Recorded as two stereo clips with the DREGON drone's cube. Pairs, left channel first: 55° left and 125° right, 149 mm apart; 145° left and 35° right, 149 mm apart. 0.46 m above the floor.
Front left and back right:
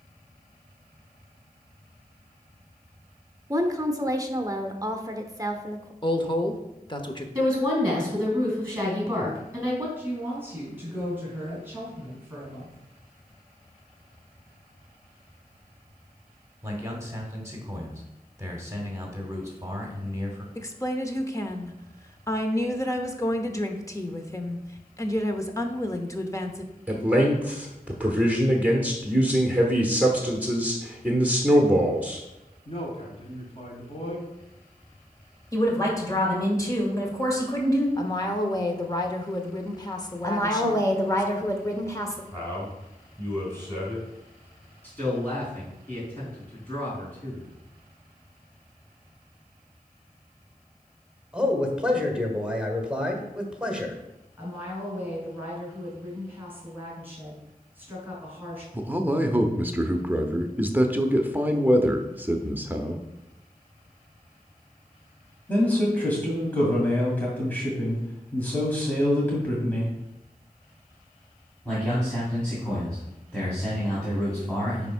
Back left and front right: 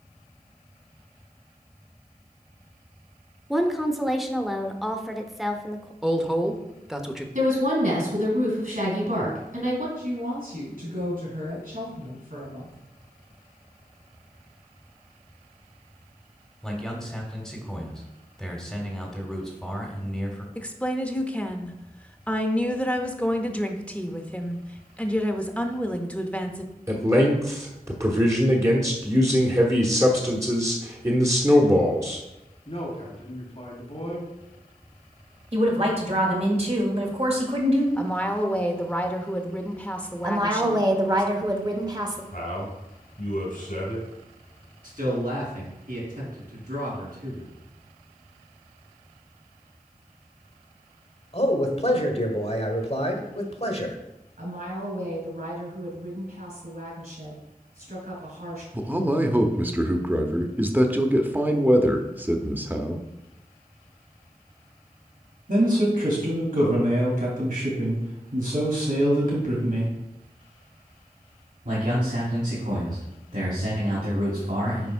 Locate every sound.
3.5 s a woman speaking: 120° right, 0.7 m
6.0 s a woman speaking: 50° left, 0.8 m
7.3 s a woman speaking: 55° right, 3.5 m
10.0 s a woman speaking: 50° right, 3.5 m
16.6 s a man speaking: 130° right, 1.3 m
20.6 s a woman speaking: 80° left, 0.7 m
26.9 s a man speaking: 60° right, 1.1 m
32.6 s a man speaking: 100° left, 2.5 m
35.5 s a woman speaking: 5° right, 2 m
38.0 s a woman speaking: 75° left, 0.9 m
40.2 s a woman speaking: 5° left, 1.2 m
42.3 s a man speaking: 130° left, 2.5 m
44.8 s a man speaking: 20° right, 4 m
51.3 s a man speaking: 155° left, 1.3 m
54.4 s a woman speaking: 45° right, 4 m
58.7 s a man speaking: 80° right, 0.7 m
65.5 s a man speaking: 25° right, 2 m
71.7 s a man speaking: 25° right, 3 m